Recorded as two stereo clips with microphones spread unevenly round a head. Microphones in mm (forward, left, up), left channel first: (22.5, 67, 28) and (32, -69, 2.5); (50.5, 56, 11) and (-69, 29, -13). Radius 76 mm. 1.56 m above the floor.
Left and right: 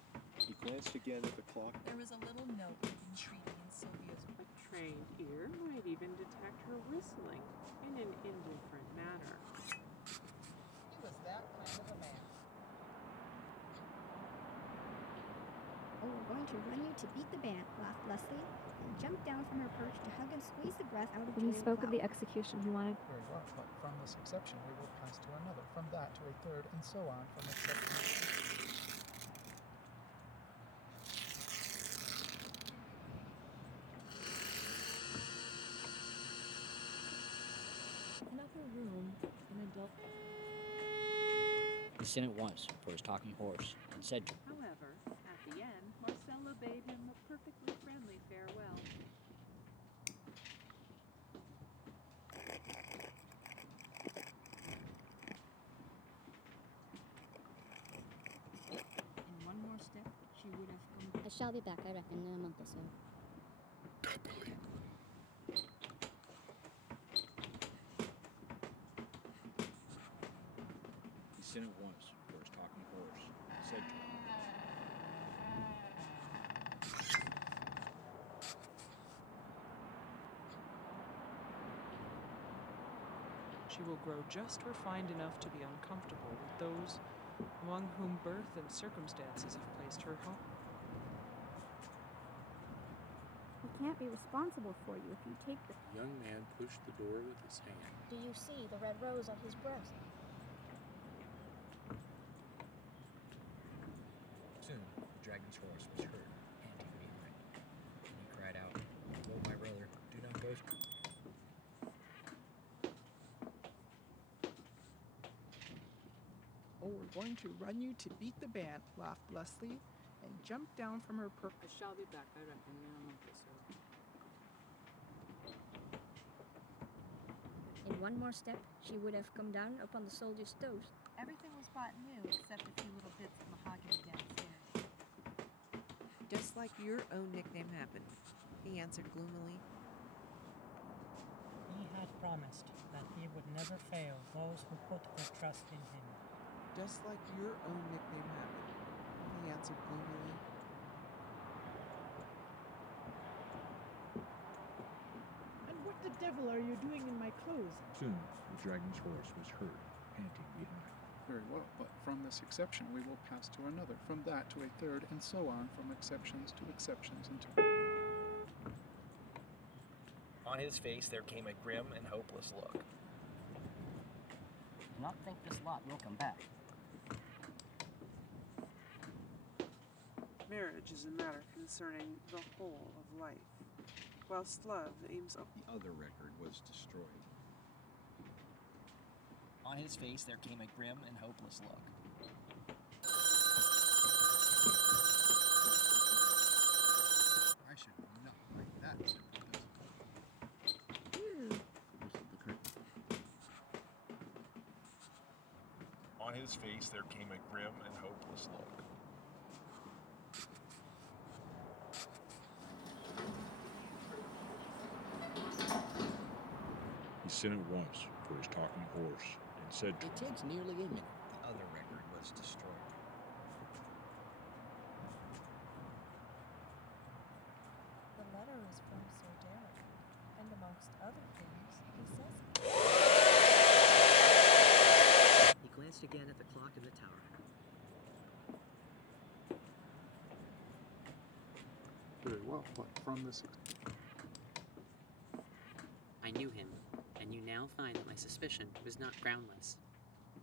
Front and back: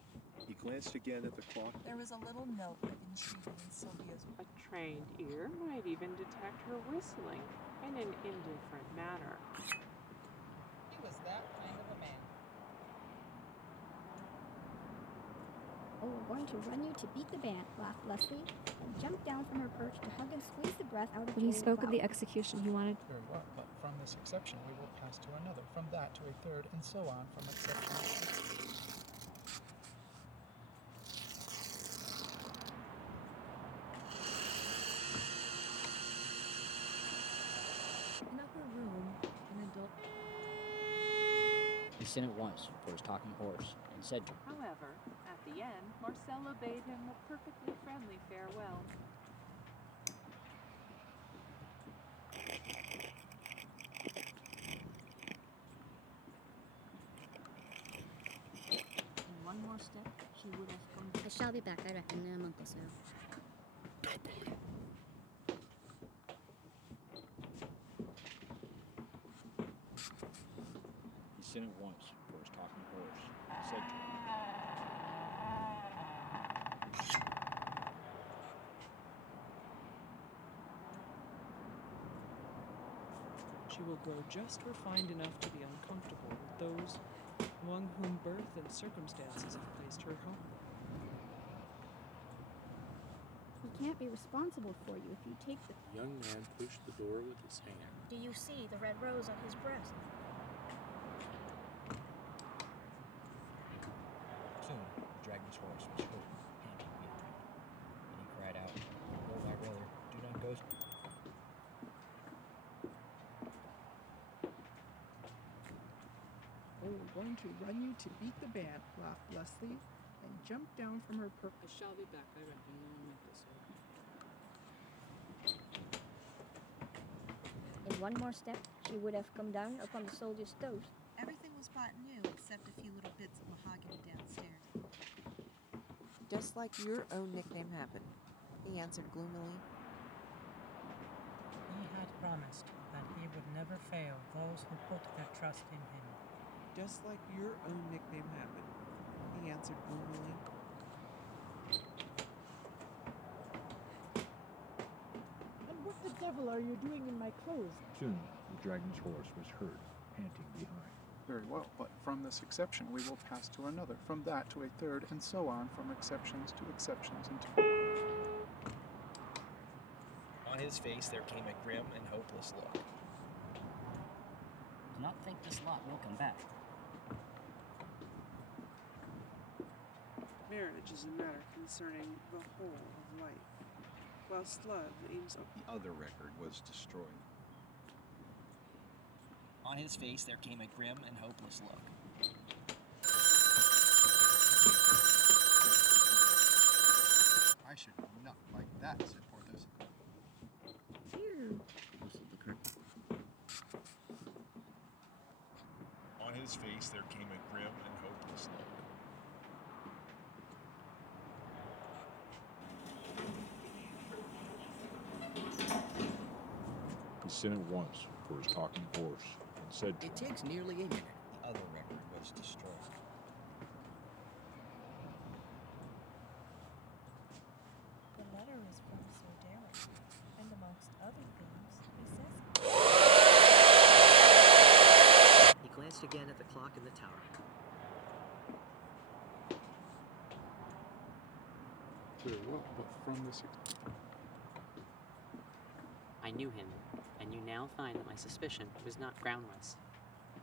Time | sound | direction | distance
0.5 | a man speaking | 145° right | ?
1.8 | a woman speaking | 75° left | ?
4.4 | a woman speaking | 105° left | ?
9.5 | a clink | 110° left | ?
10.9 | a woman speaking | 160° left | ?
16.0 | a woman speaking | 60° left | ?
21.4 | a woman speaking | 170° left | ?
23.1 | a man speaking | 160° left | ?
27.4 | tearing paper | 100° right | ?
34.0 | a blender | 155° left | ?
38.3 | a woman speaking | 140° right | ?
40.0 | a violin | 140° right | ?
42.0 | a man speaking | 35° right | ?
44.5 | a woman speaking | 95° left | ?
50.1 | a finger snap | 75° left | ?
52.3 | crumpling | 165° left | ?
59.3 | a woman speaking | 140° left | ?
61.2 | a woman speaking | 150° right | ?
64.0 | whispering | 120° right | ?
71.4 | a man speaking | 115° right | ?
73.5 | a squeak | 85° left | ?
76.9 | a clink | 110° right | ?
83.7 | a woman speaking | 5° left | ?
89.4 | an explosion | 115° left | ?
93.6 | a woman speaking | 5° right | ?
95.8 | a man speaking | 120° right | ?
98.1 | a woman speaking | 155° right | ?
104.6 | a man speaking | 115° right | ?
110.7 | a bicycle bell | 30° right | ?
116.8 | a woman speaking | 5° left | ?
121.6 | a woman speaking | 20° left | ?
127.8 | a woman speaking | 75° right | ?
131.2 | a woman speaking | 170° right | ?
136.3 | a woman speaking | 75° left | ?
141.7 | a man speaking | 135° right | ?
146.8 | a woman speaking | 35° left | ?
155.7 | a woman speaking | 105° right | ?
157.9 | a man speaking | 80° right | ?
161.3 | a man speaking | 80° left | ?
167.6 | a piano | 115° right | ?
170.4 | a man speaking | 5° right | ?
174.9 | a man speaking | 175° left | ?
180.5 | a woman speaking | 20° left | ?
185.6 | a man speaking | 100° left | ?
189.6 | a man speaking | 155° left | ?
193.0 | a phone ringing | 150° right | ?
197.6 | a man speaking | 105° left | ?
201.2 | a man speaking | 170° right | ?
202.6 | a camera shutter | 125° left | ?
206.2 | a man speaking | 15° left | ?
212.6 | a sliding door | 35° left | ?
217.2 | a man speaking | 105° right | ?
220.0 | a man speaking | 145° right | ?
221.3 | a man speaking | 115° right | ?
228.2 | a woman speaking | 35° left | ?
232.6 | a hair dryer | 150° left | ?
235.6 | a man speaking | 100° left | ?
242.2 | a man speaking | 20° right | ?
243.7 | a camera shutter | 140° left | ?
246.2 | a man speaking | 75° right | ?